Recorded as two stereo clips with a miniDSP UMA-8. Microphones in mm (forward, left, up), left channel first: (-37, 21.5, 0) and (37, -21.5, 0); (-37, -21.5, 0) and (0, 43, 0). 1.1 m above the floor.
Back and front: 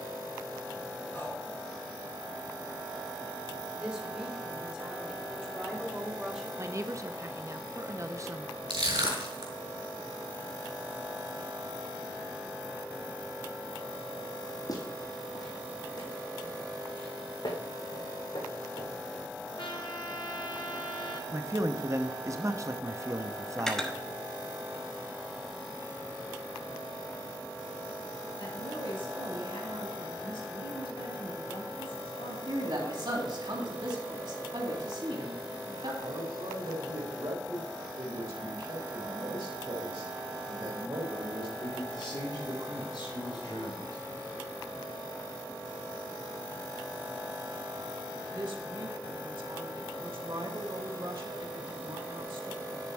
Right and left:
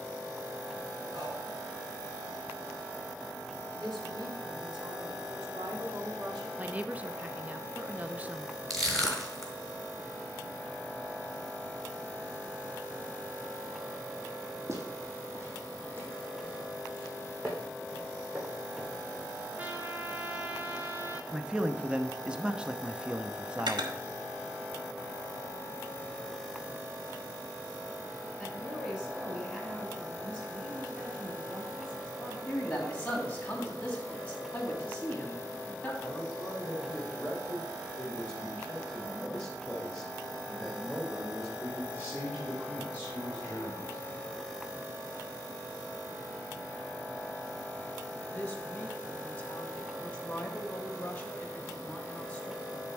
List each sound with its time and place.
1.1 s breathing: 85° left, 3.5 m
3.8 s a woman speaking: 50° left, 2 m
6.6 s a woman speaking: 5° left, 0.5 m
8.7 s crushing: 35° right, 3.5 m
14.7 s footsteps: 110° left, 3 m; by 18.9 s 125° left, 5 m
19.6 s a trumpet: 130° left, 1.0 m
21.3 s a man speaking: 10° right, 0.6 m
23.6 s cutlery clinking: 65° left, 1.0 m
28.4 s a woman speaking: 135° left, 5.5 m
32.5 s a man speaking: 45° right, 3 m
36.0 s a man speaking: 40° right, 2.5 m
41.6 s a man speaking: 130° left, 2.5 m
48.3 s a woman speaking: 50° right, 1.5 m